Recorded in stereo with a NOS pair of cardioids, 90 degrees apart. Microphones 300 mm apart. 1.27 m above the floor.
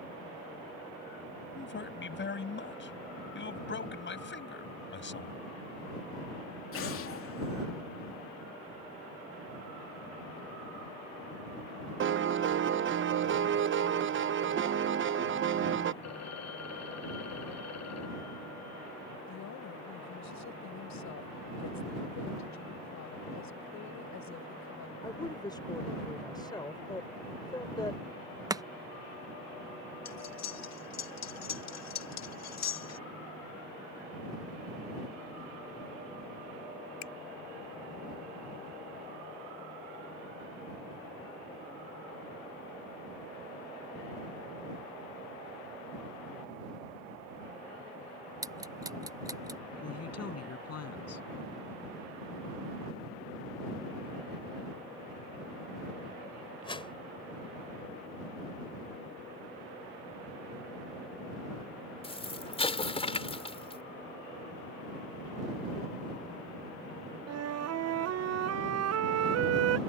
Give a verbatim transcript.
You've hurt me very much. You have broken my finger, my son. I would have escorted you myself, but I thought that... Will you tell me your plans?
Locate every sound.
1.6 s a man speaking: 40° left
6.7 s an explosion: 45° left
12.0 s a piano: 40° right
16.0 s a phone ringing: 60° left
19.3 s a woman speaking: 70° left
25.0 s a woman speaking: 15° left
28.5 s chopping: 10° right
30.1 s cutlery clinking: 65° left
37.0 s a finger snap: 65° left
48.4 s ticking: 10° right
49.8 s a woman speaking: 55° left
56.6 s a whoosh: 15° left
62.0 s an explosion: 20° left
67.3 s a flute: 55° right